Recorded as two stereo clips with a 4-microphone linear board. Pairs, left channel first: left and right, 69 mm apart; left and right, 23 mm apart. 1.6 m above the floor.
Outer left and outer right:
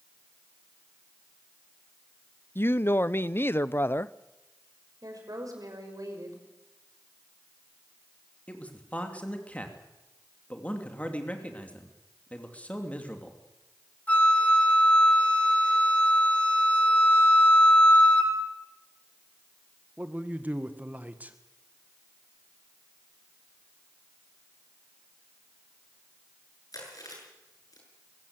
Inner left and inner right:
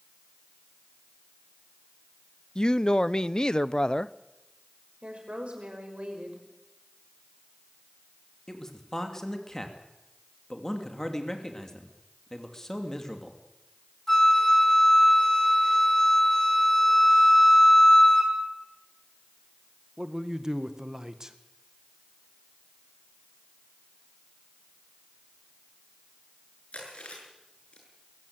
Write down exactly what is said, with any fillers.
You nor me neither, brother. Nurse Rosemary waited. It was the fox and the cat, but one could hardly recognize them. They looked so miserable. What will you do with the light?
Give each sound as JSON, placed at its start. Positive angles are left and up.
{"t": 2.5, "sound": "a woman speaking", "side_deg": 35, "distance_m": 0.6}
{"t": 5.0, "sound": "a woman speaking", "side_deg": -60, "distance_m": 5.5}
{"t": 8.5, "sound": "a man speaking", "side_deg": 20, "distance_m": 2.5}
{"t": 14.1, "sound": "a flute", "side_deg": 20, "distance_m": 5.5}
{"t": 20.0, "sound": "a man speaking", "side_deg": -25, "distance_m": 1.6}
{"t": 26.7, "sound": "chewing", "side_deg": 60, "distance_m": 6.5}